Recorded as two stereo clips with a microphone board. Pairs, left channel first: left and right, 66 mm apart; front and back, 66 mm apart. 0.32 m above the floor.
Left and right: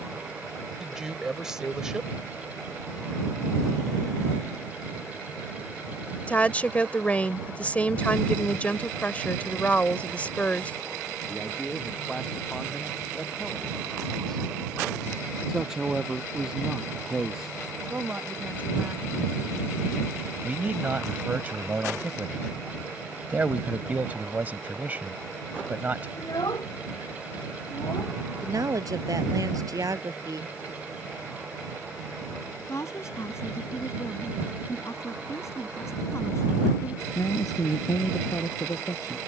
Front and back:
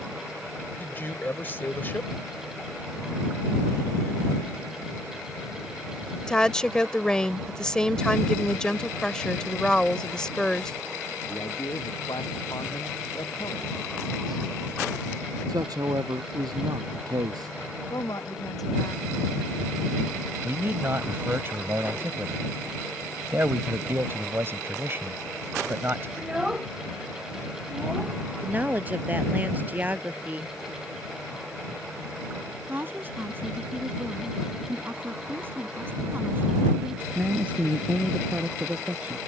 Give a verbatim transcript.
Did you ever sail a ship? Tad shook out the rein, at the same time giving a gentle pressure to the rowels of his spurs. The idea had flashed upon him that help might be sought. Such, however, is not the case. Wilmot began to laugh. We need not refer to remote antiquity. There we could appeal to the voice of tradition, but not to No. No. The knowledge of that land's geography. Gosler's answer defeated Wilmot, and after a few sniffles, promised that he would... I ask you only the product of reflection.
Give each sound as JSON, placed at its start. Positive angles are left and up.
{"t": 0.7, "sound": "a man speaking", "azimuth_deg": -15}
{"t": 6.3, "sound": "a woman speaking", "azimuth_deg": 65}
{"t": 11.3, "sound": "a man speaking", "azimuth_deg": 5}
{"t": 15.5, "sound": "a man speaking", "azimuth_deg": -170}
{"t": 17.9, "sound": "a woman speaking", "azimuth_deg": -20}
{"t": 20.4, "sound": "a man speaking", "azimuth_deg": -145}
{"t": 26.2, "sound": "a child speaking", "azimuth_deg": 100}
{"t": 28.4, "sound": "a woman speaking", "azimuth_deg": -115}
{"t": 32.7, "sound": "a woman speaking", "azimuth_deg": 125}
{"t": 37.1, "sound": "a man speaking", "azimuth_deg": 110}